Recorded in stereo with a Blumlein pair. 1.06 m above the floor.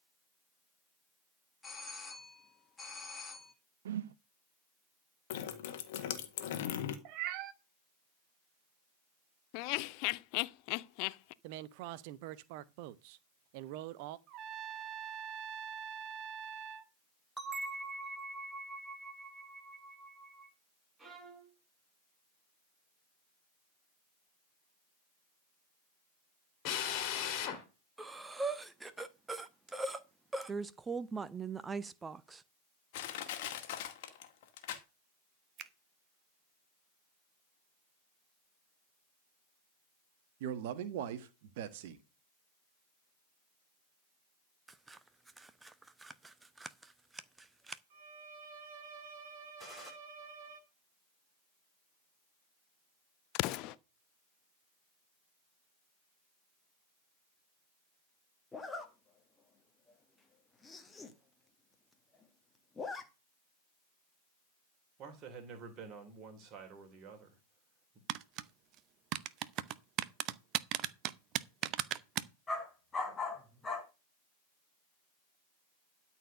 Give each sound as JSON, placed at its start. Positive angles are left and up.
{"t": 1.6, "sound": "a doorbell", "azimuth_deg": 10, "distance_m": 1.9}
{"t": 3.9, "sound": "a whoosh", "azimuth_deg": -60, "distance_m": 0.6}
{"t": 5.3, "sound": "dripping", "azimuth_deg": 55, "distance_m": 1.7}
{"t": 7.0, "sound": "a cat meowing", "azimuth_deg": -40, "distance_m": 0.9}
{"t": 9.5, "sound": "laughter", "azimuth_deg": 45, "distance_m": 0.5}
{"t": 11.4, "sound": "a man speaking", "azimuth_deg": -45, "distance_m": 0.8}
{"t": 14.3, "sound": "a trumpet", "azimuth_deg": -35, "distance_m": 1.2}
{"t": 17.4, "sound": "a bell", "azimuth_deg": -5, "distance_m": 1.2}
{"t": 21.0, "sound": "a violin", "azimuth_deg": -10, "distance_m": 3.5}
{"t": 26.6, "sound": "a drill", "azimuth_deg": 40, "distance_m": 2.5}
{"t": 28.0, "sound": "breathing", "azimuth_deg": -10, "distance_m": 1.0}
{"t": 30.5, "sound": "a woman speaking", "azimuth_deg": -15, "distance_m": 0.7}
{"t": 32.9, "sound": "crushing", "azimuth_deg": 50, "distance_m": 1.9}
{"t": 35.6, "sound": "a finger snap", "azimuth_deg": -30, "distance_m": 0.9}
{"t": 40.4, "sound": "a man speaking", "azimuth_deg": -50, "distance_m": 1.5}
{"t": 44.7, "sound": "scissors", "azimuth_deg": -10, "distance_m": 0.7}
{"t": 47.9, "sound": "a violin", "azimuth_deg": -50, "distance_m": 3.0}
{"t": 49.6, "sound": "a gunshot", "azimuth_deg": 5, "distance_m": 4.5}
{"t": 53.4, "sound": "an explosion", "azimuth_deg": 40, "distance_m": 0.5}
{"t": 58.5, "sound": "a zipper", "azimuth_deg": 10, "distance_m": 1.7}
{"t": 65.0, "sound": "a man speaking", "azimuth_deg": -30, "distance_m": 3.5}
{"t": 68.1, "sound": "tapping", "azimuth_deg": -35, "distance_m": 0.7}
{"t": 72.5, "sound": "a dog barking", "azimuth_deg": 15, "distance_m": 4.5}